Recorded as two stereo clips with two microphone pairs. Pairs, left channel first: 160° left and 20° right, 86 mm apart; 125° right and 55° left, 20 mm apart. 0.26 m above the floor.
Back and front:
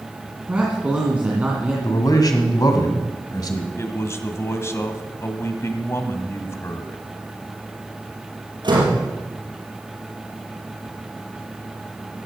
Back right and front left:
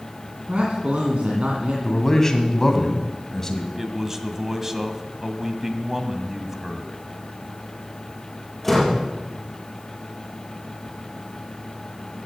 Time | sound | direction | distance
0.5 | a man speaking | 55° left | 2.5 m
1.8 | a man speaking | 165° left | 1.9 m
3.8 | a man speaking | 115° left | 1.6 m
8.6 | a door slam | 45° right | 4.5 m